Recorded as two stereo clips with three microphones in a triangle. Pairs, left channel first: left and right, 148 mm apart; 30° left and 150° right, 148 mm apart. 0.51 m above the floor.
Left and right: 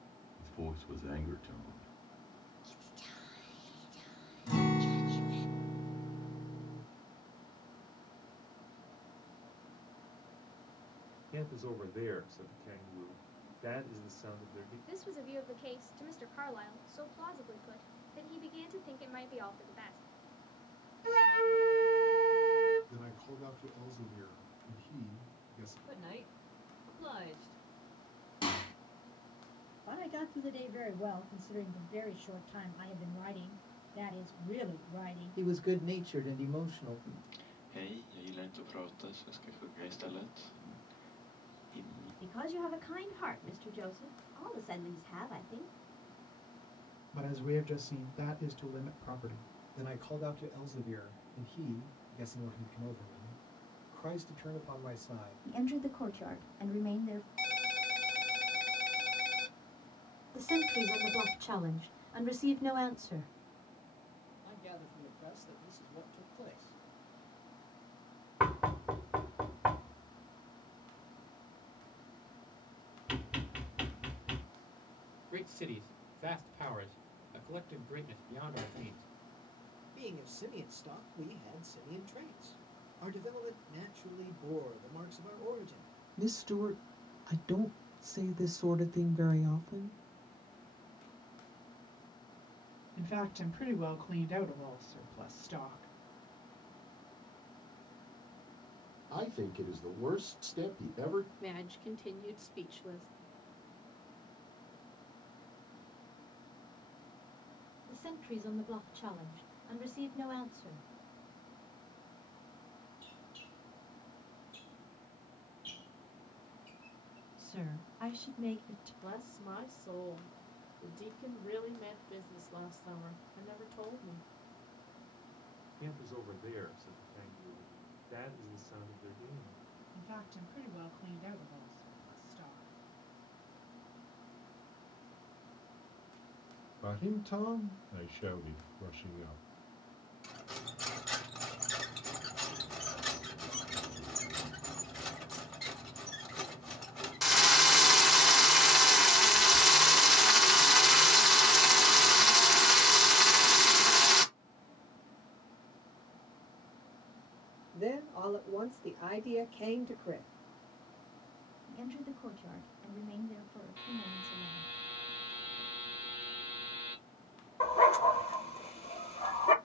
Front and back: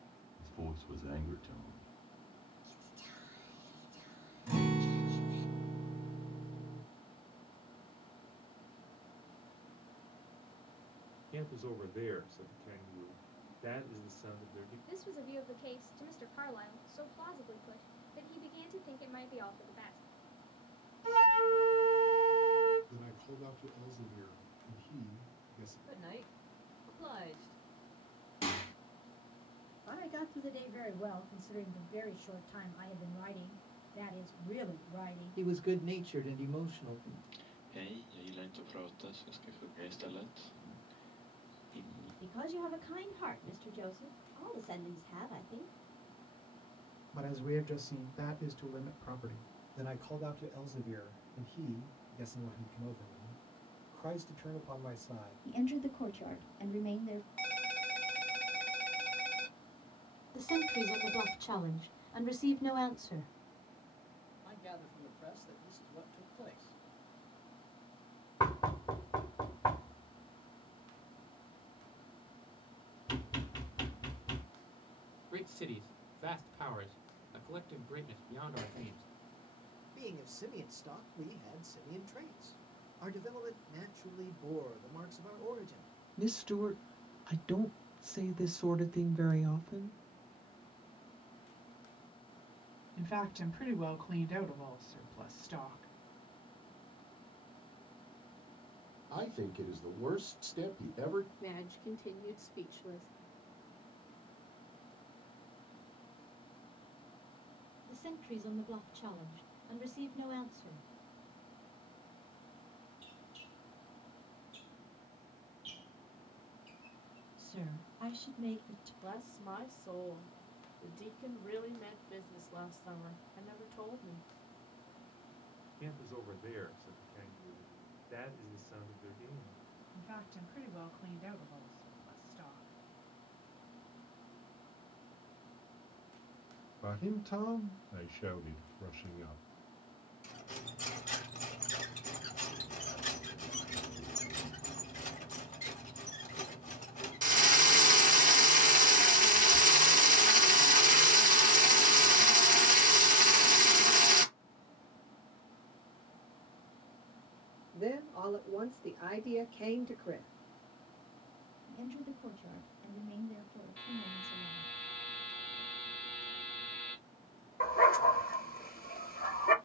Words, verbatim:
His voice was anger-toned. It's time, judgment. Camp is over there, said the kangaroo. That is the sound of their beat. This was a view of the case to Mister Carlyle, so plausibly put, that he began to think it might be all for the best. Then I called out to Elzevir, and he, yes. Good night. Obliged. But I got through the day very well, considering the very short time I had been riding. That is, really riding. He was good-natured and emotional. Hej, jag gillar inte att prata, så jag ska sjunga istället. Because you have a kind heart, Mister Joseph. All the Sedleys have, I think. But as we have just seen, that is to limit property. Then I called out to Elzevir, and he, guessing what had come over me, cries to turn upon my side. He entered the courtyard and remained there. The sentries on the bluff challenged and received no answer. I gather from the press that this is what took place. Great cities, vast powers, a collective greatness beyond our dreams. Being of simian stock, we had simian traits. Our development naturally bore the marks of our origin. Miss Stewart, I don't say this sort of thing very often. In fact, I'm pretty well cleaned out of all surplus stock. I think it is the worst step he ever... Madge continued speechless. The sentries on the bluff challenged and received no answer. Sir, I should make it. Bless my soul. The deacon really meant business last summer and never told me. Camp is over there, said the kangaroo. That is the sound of their game. In fact, I'm pretty well cleaned out of all surplus stock. Got him, Tom? I shouted, rushing up. Then, all at once, the idea came to Chris. He entered the courtyard and remained there for a few moments alone.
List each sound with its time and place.
0.4 s a man speaking: 160° left, 1.7 m
2.6 s whispering: 175° left, 0.7 m
4.5 s a guitar: 140° left, 1.5 m
11.3 s a man speaking: 145° right, 1.2 m
14.9 s a woman speaking: 10° right, 0.9 m
21.0 s a flute: 105° right, 1.0 m
22.9 s a man speaking: 170° right, 1.6 m
25.9 s a woman speaking: 105° right, 1.3 m
28.4 s a gunshot: 50° left, 1.1 m
29.9 s a woman speaking: 90° left, 1.7 m
35.4 s a man speaking: 135° right, 1.2 m
37.0 s singing: 160° left, 1.2 m
42.2 s a woman speaking: 170° left, 2 m
47.1 s a man speaking: 85° left, 1.5 m
49.8 s a man speaking: 155° left, 1.5 m
55.5 s a woman speaking: 25° left, 0.9 m
57.4 s a ringtone: 110° left, 0.8 m
60.3 s a woman speaking: 25° right, 1.1 m
64.4 s a man speaking: 110° left, 1.4 m
68.4 s knocking: 15° right, 1.0 m
75.3 s a man speaking: 100° right, 1.2 m
78.6 s a squeak: 120° right, 1.0 m
79.9 s a man speaking: 95° right, 0.9 m
86.2 s a woman speaking: 75° right, 0.6 m
93.0 s a woman speaking: 125° left, 1.3 m
99.1 s a man speaking: 125° right, 1.3 m
101.4 s a woman speaking: 5° left, 0.7 m
107.9 s a woman speaking: 165° right, 1.4 m
113.0 s a squeak: 170° left, 1.5 m
117.4 s a woman speaking: 165° right, 1.0 m
119.0 s a woman speaking: 95° left, 1.1 m
125.8 s a man speaking: 90° right, 0.9 m
129.9 s a woman speaking: 80° right, 0.9 m
136.8 s a man speaking: 75° left, 1.0 m
140.2 s cutlery clinking: 5° left, 0.8 m
147.2 s a drill: straight behind, 0.6 m
157.7 s a woman speaking: 105° right, 1.6 m
161.7 s a woman speaking: 175° right, 1.0 m
163.8 s a buzzer: 40° right, 1.2 m
167.6 s a dog barking: 45° left, 0.6 m